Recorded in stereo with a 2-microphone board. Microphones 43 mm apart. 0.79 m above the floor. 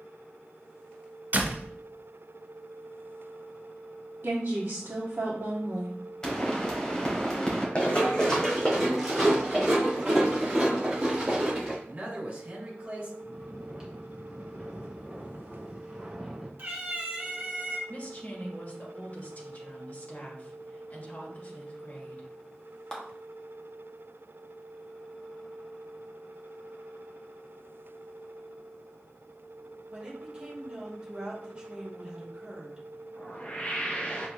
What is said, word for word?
Genji still felt lonely. Another was Henry Clay's. Miss Channing was the oldest teacher on the staff and taught the fifth grade. When it became known throughout the train what had occurred,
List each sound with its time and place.
1.3 s a door slam: 45° right (ahead or behind), 1.5 m
4.2 s a woman speaking: 50° right (ahead or behind), 1.3 m
6.2 s a pop: 15° left (ahead or behind), 1.7 m
7.8 s running footsteps: 25° left (ahead or behind), 1.8 m; by 11.8 s 15° right (ahead or behind), 4 m
11.9 s a man speaking: 35° right (ahead or behind), 2.5 m
13.2 s snoring: 15° right (ahead or behind), 1.9 m
16.6 s a cat meowing: 40° right (ahead or behind), 1.7 m
17.9 s a woman speaking: 35° left (ahead or behind), 1.4 m
22.9 s a clap: 15° left (ahead or behind), 1.3 m
29.9 s a woman speaking: 20° right (ahead or behind), 2 m
33.2 s a whoosh: 30° left (ahead or behind), 0.8 m